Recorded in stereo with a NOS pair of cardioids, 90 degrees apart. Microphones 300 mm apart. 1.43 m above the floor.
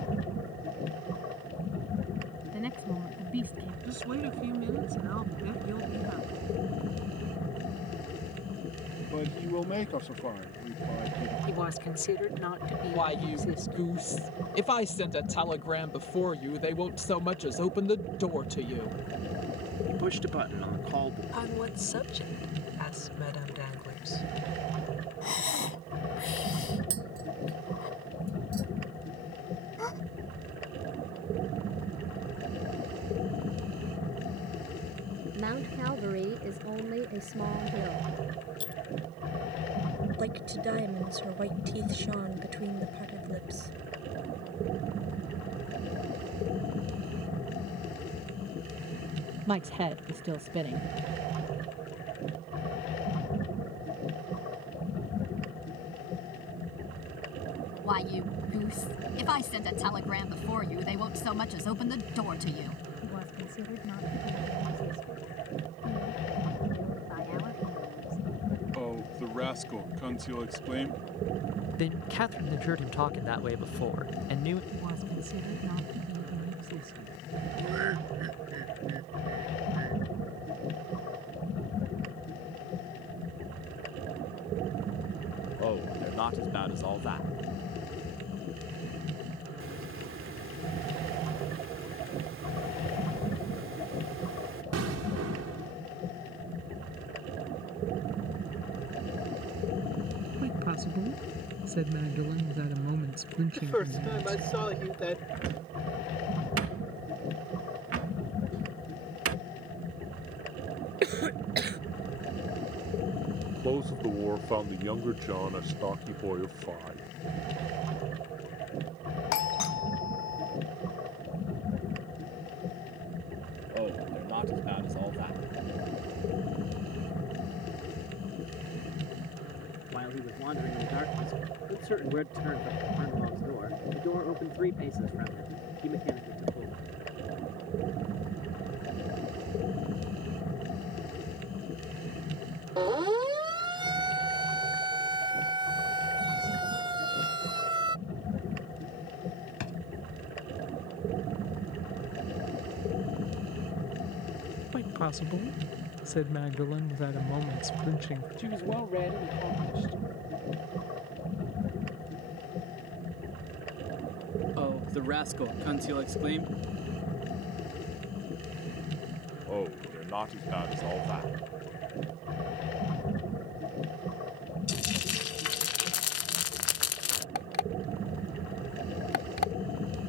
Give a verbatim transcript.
The next moment, the beast came. Just wait a few minutes and I'll bet you'll be happy. But he will make us a fire, replied Peter. He was considered not to be. Why, you goose. If I sent a telegram before you, they won't so much as open the door to you. He pushed a button on the call board. On what subject? Asked Madame Danglars. Mount Calvary is only a small hill. Like to diamonds, her white teeth shone between the parted lips. Mike's head was still spinning. Why, you goose. If I sent a telegram before you, they won't so much as open the door to you. He was considered not to be Oh, the rascal, Conseil exclaimed. Then Catherine had heard him talking that way before, and knew it was considered not to be in existence. Oh, they're not as bad as all that. Quite possible, said Magdalene without a moment's flinching. The first time I saw you, that... Close of the war found the younger John a stocky boy of five. Oh, they're not as bad as all that. While he was wandering in the darkness, uncertain where to turn from Arnwald's door, the door opened three paces from him. He mechanically took hold. Possible, said Magdalene without a moment's flinching. She was well read and accomplished. Oh, the rascal, Conseil exclaimed. Oh, they're not as bad as all that.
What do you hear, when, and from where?
2.5 s a woman speaking: 5° right
3.9 s a woman speaking: 55° right
9.1 s a man speaking: 25° left
11.5 s a woman speaking: 70° left
12.9 s a woman speaking: 20° left
19.9 s a man speaking: 40° right
21.3 s a woman speaking: 65° left
25.2 s breathing: 45° left
26.9 s tapping: 45° right
29.8 s a gasp: 10° left
35.4 s a woman speaking: 35° right
38.6 s a clink: 15° left
40.2 s a woman speaking: 35° right
49.5 s a woman speaking: 20° right
57.9 s a woman speaking: 60° left
63.0 s a woman speaking: 60° left
68.8 s a man speaking: straight ahead
71.8 s a man speaking: 55° left
74.7 s a woman speaking: 65° right
77.6 s laughter: 60° right
85.6 s a man speaking: 55° left
89.6 s a hiss: 45° right
94.7 s an explosion: 55° right
100.4 s a woman speaking: 30° right
103.5 s a man speaking: 5° left
105.3 s a cupboard door: 45° right
111.0 s a cough: 35° right
113.5 s a man speaking: 10° right
119.3 s a doorbell: 65° left
123.7 s a man speaking: 30° right
129.9 s a man speaking: 40° left
136.1 s tapping: 20° right
142.8 s a siren: 15° right
149.6 s a drawer: 65° left
154.7 s a woman speaking: 45° left
158.4 s a woman speaking: 30° left
164.6 s a man speaking: 45° right
169.5 s a man speaking: straight ahead
174.7 s frying: 55° left
177.3 s an alarm clock: 35° left